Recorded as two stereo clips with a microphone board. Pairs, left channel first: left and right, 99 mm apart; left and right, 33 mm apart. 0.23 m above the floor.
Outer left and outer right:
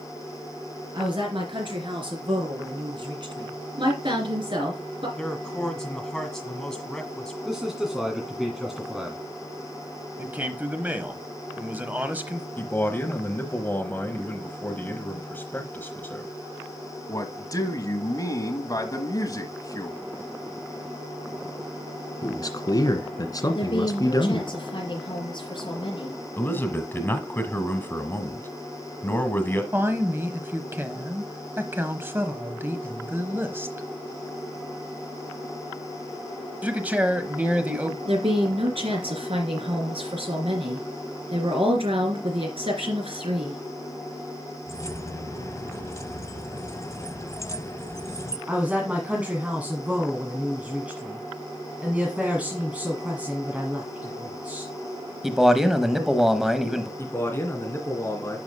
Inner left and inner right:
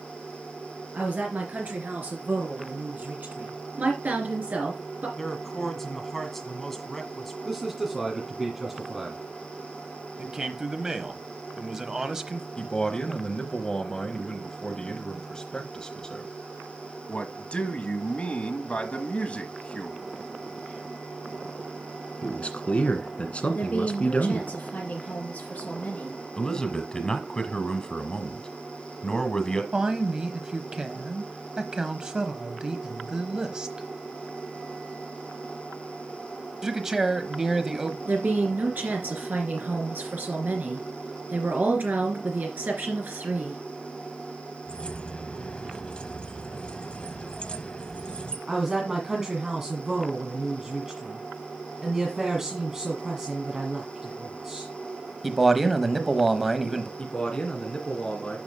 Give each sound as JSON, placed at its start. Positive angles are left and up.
{"t": 0.9, "sound": "a woman speaking", "side_deg": -60, "distance_m": 4.5}
{"t": 3.8, "sound": "a woman speaking", "side_deg": -55, "distance_m": 3.0}
{"t": 5.2, "sound": "a man speaking", "side_deg": 5, "distance_m": 1.7}
{"t": 7.5, "sound": "a man speaking", "side_deg": -5, "distance_m": 2.0}
{"t": 10.2, "sound": "a man speaking", "side_deg": -20, "distance_m": 0.9}
{"t": 12.6, "sound": "a man speaking", "side_deg": 20, "distance_m": 1.1}
{"t": 17.1, "sound": "a man speaking", "side_deg": 40, "distance_m": 1.3}
{"t": 22.2, "sound": "a man speaking", "side_deg": 40, "distance_m": 2.0}
{"t": 23.6, "sound": "a woman speaking", "side_deg": 50, "distance_m": 4.0}
{"t": 26.4, "sound": "a man speaking", "side_deg": 20, "distance_m": 1.5}
{"t": 29.7, "sound": "a woman speaking", "side_deg": -25, "distance_m": 1.0}
{"t": 36.6, "sound": "a man speaking", "side_deg": -15, "distance_m": 1.0}
{"t": 38.1, "sound": "a woman speaking", "side_deg": -70, "distance_m": 3.0}
{"t": 44.7, "sound": "keys jangling", "side_deg": 35, "distance_m": 0.7}
{"t": 48.5, "sound": "a woman speaking", "side_deg": -15, "distance_m": 1.8}
{"t": 55.2, "sound": "a man speaking", "side_deg": -5, "distance_m": 0.9}
{"t": 57.0, "sound": "a man speaking", "side_deg": 25, "distance_m": 2.0}